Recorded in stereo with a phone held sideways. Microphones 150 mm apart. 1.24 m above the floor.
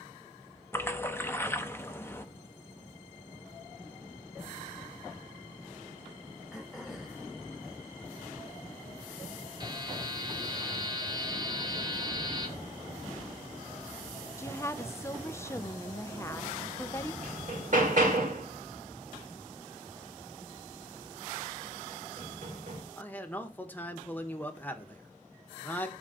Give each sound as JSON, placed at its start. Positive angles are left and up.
{"t": 0.7, "sound": "a splash", "side_deg": 15, "distance_m": 0.7}
{"t": 6.5, "sound": "throat clearing", "side_deg": -5, "distance_m": 3.5}
{"t": 9.6, "sound": "a buzzer", "side_deg": -30, "distance_m": 3.0}
{"t": 14.4, "sound": "a woman speaking", "side_deg": 20, "distance_m": 0.6}
{"t": 17.2, "sound": "hammering", "side_deg": -60, "distance_m": 2.0}
{"t": 23.0, "sound": "a man speaking", "side_deg": 10, "distance_m": 1.1}